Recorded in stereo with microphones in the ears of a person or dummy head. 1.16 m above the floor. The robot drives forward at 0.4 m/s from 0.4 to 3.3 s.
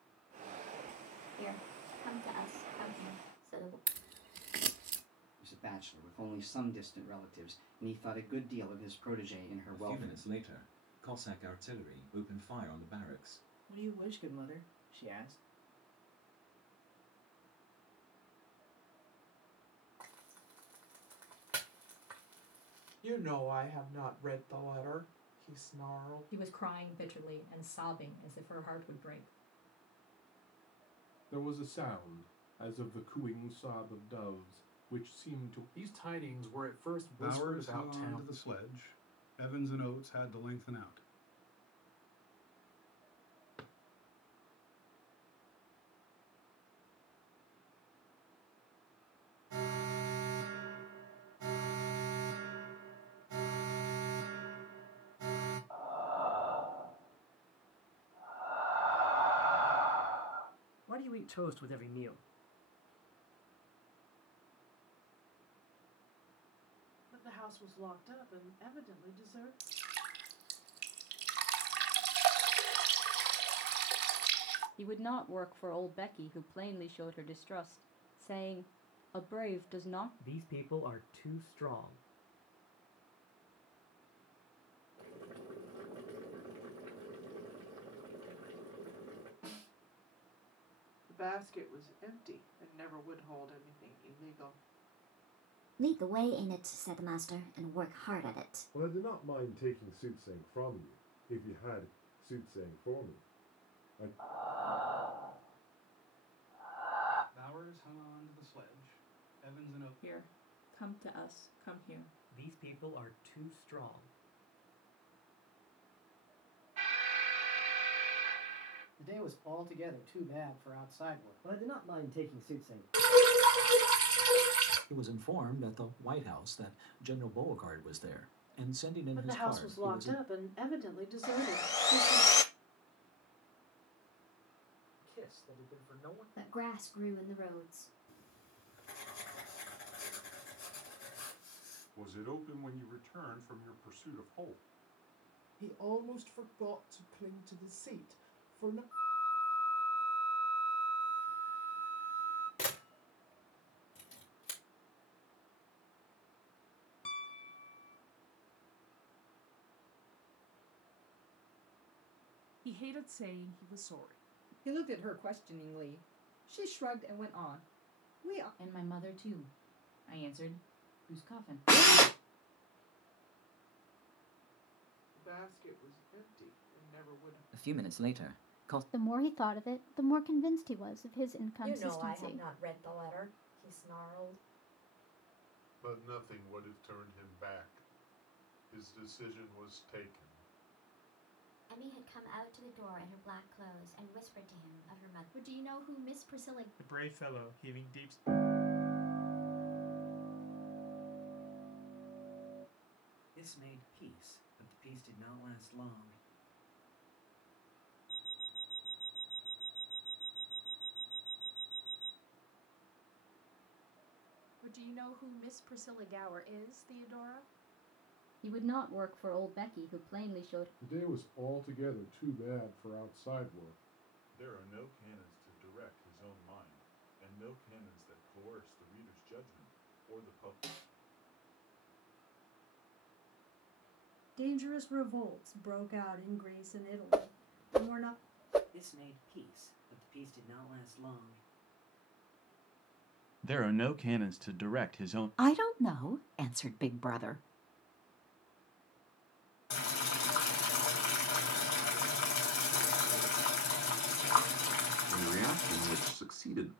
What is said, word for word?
Here, come to us. Come here. Sit. He was a bachelor with only some distant relatives, and he thought a good deal of his protege in her welfare. A few minutes later, Cossack artillery opened fire on the barracks. What do you wish, good mother? She asked. You know I have not read the letter, he snarled. He was crying bitterly and sobbing as if her heart would break. There was a sound, as of the cooing sob of doves, which seemed to... These tidings were at first whispered about town. To the sledge. Evans and Oates had to lengthen out. Why do you eat toast with every meal? But the house was locked up and evidently deserted. He would not work for old Becky, who plainly showed her distrust, saying, "A brave does not..." These people are too strong. The basket was empty and never would hold anything illegal. Lead the way in it, said the master, and work hard at it. Well, I do not mind taking soothsaying from you, if you had soothsaying for me. I... Bowers hung on to the sledge. Evans and Oates. Here, come to us. Come here. These people are too strong. The day was altogether too bad for outside work, but I did not mind taking soothsaying. He was informed at the White House that General Beauregard was there, and sending in but his card. But the house was locked was up and evidently deserted. A kiss that had been for no one. That grass grew in the roads. Was it open when you returned from your pursuit of Holt? He almost forgot to cling to the seat. For no He hated saying he was sorry. He looked at her questioningly. She shrugged and went on. We are... And my mother, too. I answered. Whose coffin? The basket was empty and never would have... A few minutes later... The more he thought of it, the more convinced he was of his inconsistency. You know I have not read the letter, he snarled. But nothing would have turned him back. His decision was taken. Emmy had come out to the door in her black clothes and whispered to him of her mother. But do you know who Miss Priscilla... The brave fellow, heaving deep... This made peace, but the peace did not last long. But do you know who Miss Priscilla Gower is, Theodora? He would not work for old Becky, who plainly showed... The day was altogether too bad for outside work. There are no canons to direct his own mind, and no canons that coerce the reader's judgment or the public. Dangerous revolts broke out in Greece and Italy, and were not... This made peace, but the peace did not last long. There are no canons to direct his own... I don't know, answered Big Brother. In reaction which succeeded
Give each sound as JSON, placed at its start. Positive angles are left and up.
{"t": 1.4, "sound": "a woman speaking", "side_deg": -40, "distance_m": 3.5}
{"t": 3.9, "sound": "scissors", "side_deg": -45, "distance_m": 0.9}
{"t": 5.4, "sound": "a man speaking", "side_deg": -25, "distance_m": 3.0}
{"t": 9.7, "sound": "a man speaking", "side_deg": -55, "distance_m": 3.5}
{"t": 13.7, "sound": "a man speaking", "side_deg": -25, "distance_m": 2.5}
{"t": 20.0, "sound": "frying", "side_deg": -10, "distance_m": 1.8}
{"t": 23.0, "sound": "a woman speaking", "side_deg": -40, "distance_m": 3.5}
{"t": 26.3, "sound": "a woman speaking", "side_deg": 45, "distance_m": 1.6}
{"t": 31.3, "sound": "a man speaking", "side_deg": 25, "distance_m": 1.3}
{"t": 35.8, "sound": "a man speaking", "side_deg": 0, "distance_m": 3.5}
{"t": 37.2, "sound": "a man speaking", "side_deg": 60, "distance_m": 1.1}
{"t": 43.6, "sound": "a drawer", "side_deg": 5, "distance_m": 0.9}
{"t": 49.5, "sound": "an alarm", "side_deg": -70, "distance_m": 1.9}
{"t": 55.7, "sound": "breathing", "side_deg": -5, "distance_m": 3.5}
{"t": 60.9, "sound": "a man speaking", "side_deg": 60, "distance_m": 0.9}
{"t": 67.1, "sound": "a woman speaking", "side_deg": -10, "distance_m": 3.0}
{"t": 69.6, "sound": "dripping", "side_deg": -55, "distance_m": 1.0}
{"t": 74.8, "sound": "a woman speaking", "side_deg": 10, "distance_m": 0.9}
{"t": 80.2, "sound": "a man speaking", "side_deg": 70, "distance_m": 0.7}
{"t": 85.0, "sound": "boiling", "side_deg": -20, "distance_m": 2.0}
{"t": 89.4, "sound": "a snare drum", "side_deg": -10, "distance_m": 4.0}
{"t": 91.1, "sound": "a woman speaking", "side_deg": -5, "distance_m": 3.5}
{"t": 95.8, "sound": "a woman speaking", "side_deg": -70, "distance_m": 1.0}
{"t": 98.7, "sound": "a man speaking", "side_deg": 40, "distance_m": 1.0}
{"t": 104.2, "sound": "breathing", "side_deg": -5, "distance_m": 3.0}
{"t": 107.3, "sound": "a man speaking", "side_deg": -15, "distance_m": 5.0}
{"t": 110.0, "sound": "a woman speaking", "side_deg": 65, "distance_m": 2.0}
{"t": 112.3, "sound": "a man speaking", "side_deg": 45, "distance_m": 1.2}
{"t": 116.8, "sound": "an alarm", "side_deg": -30, "distance_m": 1.5}
{"t": 119.0, "sound": "a man speaking", "side_deg": -10, "distance_m": 3.5}
{"t": 121.4, "sound": "a man speaking", "side_deg": -35, "distance_m": 2.0}
{"t": 122.9, "sound": "dripping", "side_deg": -25, "distance_m": 1.5}
{"t": 124.9, "sound": "a man speaking", "side_deg": -65, "distance_m": 1.5}
{"t": 129.2, "sound": "a woman speaking", "side_deg": 0, "distance_m": 3.5}
{"t": 131.2, "sound": "sawing", "side_deg": 15, "distance_m": 0.6}
{"t": 135.0, "sound": "a man speaking", "side_deg": 10, "distance_m": 3.0}
{"t": 136.4, "sound": "a woman speaking", "side_deg": 45, "distance_m": 1.9}
{"t": 138.1, "sound": "writing", "side_deg": 60, "distance_m": 2.5}
{"t": 142.0, "sound": "a man speaking", "side_deg": -50, "distance_m": 3.5}
{"t": 145.6, "sound": "a woman speaking", "side_deg": -55, "distance_m": 4.5}
{"t": 148.9, "sound": "a flute", "side_deg": -10, "distance_m": 2.5}
{"t": 152.6, "sound": "a camera shutter", "side_deg": 30, "distance_m": 2.5}
{"t": 157.1, "sound": "a piano", "side_deg": 30, "distance_m": 0.5}
{"t": 162.7, "sound": "a woman speaking", "side_deg": -60, "distance_m": 0.8}
{"t": 164.7, "sound": "a woman speaking", "side_deg": -40, "distance_m": 2.5}
{"t": 168.6, "sound": "a woman speaking", "side_deg": 5, "distance_m": 1.6}
{"t": 171.7, "sound": "a drill", "side_deg": 10, "distance_m": 1.8}
{"t": 175.2, "sound": "a woman speaking", "side_deg": 25, "distance_m": 2.5}
{"t": 177.5, "sound": "a man speaking", "side_deg": -80, "distance_m": 0.8}
{"t": 178.9, "sound": "a woman speaking", "side_deg": 15, "distance_m": 0.6}
{"t": 181.6, "sound": "a woman speaking", "side_deg": -40, "distance_m": 5.0}
{"t": 185.8, "sound": "a man speaking", "side_deg": -20, "distance_m": 5.0}
{"t": 191.7, "sound": "a woman speaking", "side_deg": -45, "distance_m": 5.0}
{"t": 195.3, "sound": "a woman speaking", "side_deg": -45, "distance_m": 2.5}
{"t": 196.8, "sound": "a man speaking", "side_deg": 55, "distance_m": 1.2}
{"t": 198.3, "sound": "a piano", "side_deg": -25, "distance_m": 1.9}
{"t": 203.3, "sound": "a man speaking", "side_deg": 40, "distance_m": 2.0}
{"t": 208.1, "sound": "an alarm clock", "side_deg": 35, "distance_m": 1.1}
{"t": 214.6, "sound": "a woman speaking", "side_deg": -65, "distance_m": 1.3}
{"t": 218.4, "sound": "a woman speaking", "side_deg": -60, "distance_m": 1.2}
{"t": 220.8, "sound": "a man speaking", "side_deg": 30, "distance_m": 1.2}
{"t": 224.3, "sound": "a man speaking", "side_deg": -30, "distance_m": 4.5}
{"t": 230.6, "sound": "a snare drum", "side_deg": -30, "distance_m": 2.5}
{"t": 234.4, "sound": "a woman speaking", "side_deg": -60, "distance_m": 2.0}
{"t": 237.1, "sound": "a whoosh", "side_deg": -5, "distance_m": 0.6}
{"t": 238.7, "sound": "a man speaking", "side_deg": -30, "distance_m": 3.5}
{"t": 243.4, "sound": "a man speaking", "side_deg": -5, "distance_m": 0.6}
{"t": 245.4, "sound": "a woman speaking", "side_deg": 5, "distance_m": 0.5}
{"t": 249.7, "sound": "boiling", "side_deg": 55, "distance_m": 1.6}
{"t": 255.1, "sound": "a man speaking", "side_deg": -65, "distance_m": 2.5}